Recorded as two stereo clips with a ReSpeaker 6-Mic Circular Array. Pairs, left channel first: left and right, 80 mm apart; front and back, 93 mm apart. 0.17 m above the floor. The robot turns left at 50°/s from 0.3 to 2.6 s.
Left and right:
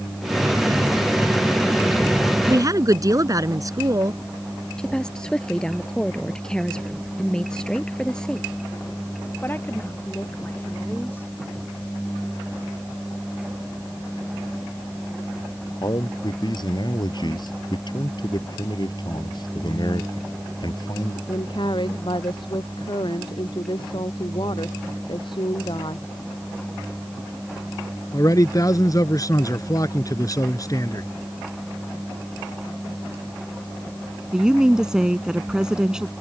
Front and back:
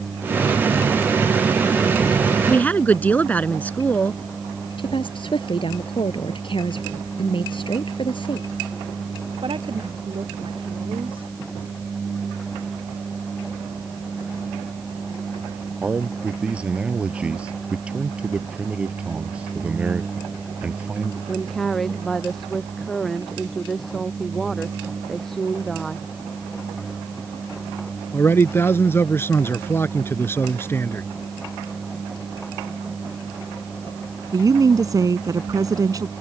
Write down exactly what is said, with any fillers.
We had a good deal about him in school. She passed swiftly down the corridor to Kara's room and made straight for the safe. But I could not look like Billy. Armed with these analogies, we turn to the primitive taunts of America and find, when carried by the swift current into this salty water, they soon die. Already thousands of her sons are flocking to the Southern Standard. Do you mean to say that a presidential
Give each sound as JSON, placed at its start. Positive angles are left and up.
{"t": 2.5, "sound": "a woman speaking", "azimuth_deg": -60}
{"t": 4.8, "sound": "a woman speaking", "azimuth_deg": 10}
{"t": 9.4, "sound": "a woman speaking", "azimuth_deg": 155}
{"t": 15.8, "sound": "a man speaking", "azimuth_deg": 105}
{"t": 21.3, "sound": "a woman speaking", "azimuth_deg": 85}
{"t": 28.1, "sound": "a man speaking", "azimuth_deg": 60}
{"t": 34.3, "sound": "a woman speaking", "azimuth_deg": -165}